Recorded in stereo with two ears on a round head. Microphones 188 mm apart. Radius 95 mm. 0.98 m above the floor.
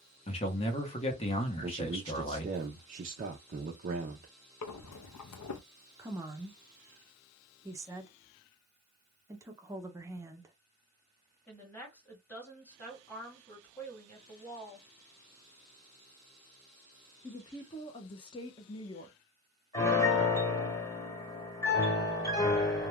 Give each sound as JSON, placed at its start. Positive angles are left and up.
{"t": 0.3, "sound": "a man speaking", "side_deg": 30, "distance_m": 0.9}
{"t": 1.6, "sound": "a man speaking", "side_deg": -40, "distance_m": 0.5}
{"t": 4.6, "sound": "breathing", "side_deg": 85, "distance_m": 0.5}
{"t": 6.0, "sound": "a woman speaking", "side_deg": -15, "distance_m": 0.5}
{"t": 11.5, "sound": "a woman speaking", "side_deg": 10, "distance_m": 1.4}
{"t": 17.2, "sound": "a woman speaking", "side_deg": 25, "distance_m": 0.5}
{"t": 19.7, "sound": "a piano", "side_deg": 15, "distance_m": 1.4}